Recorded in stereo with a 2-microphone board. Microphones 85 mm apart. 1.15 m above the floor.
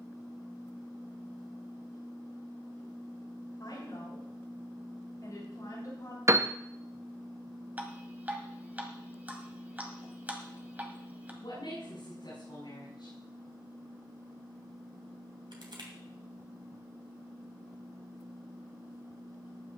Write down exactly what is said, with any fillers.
I know, and it climbed upon me. What makes a successful marriage?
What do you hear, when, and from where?
3.6 s a woman speaking: 50° left (ahead or behind), 8.5 m; by 6.2 s 40° left (ahead or behind), 10 m
6.3 s a piano: 40° right (ahead or behind), 0.5 m
7.8 s dripping: 20° right (ahead or behind), 1.8 m
11.4 s a woman speaking: 80° left, 7.5 m
15.5 s crushing: 75° right (ahead or behind), 2.5 m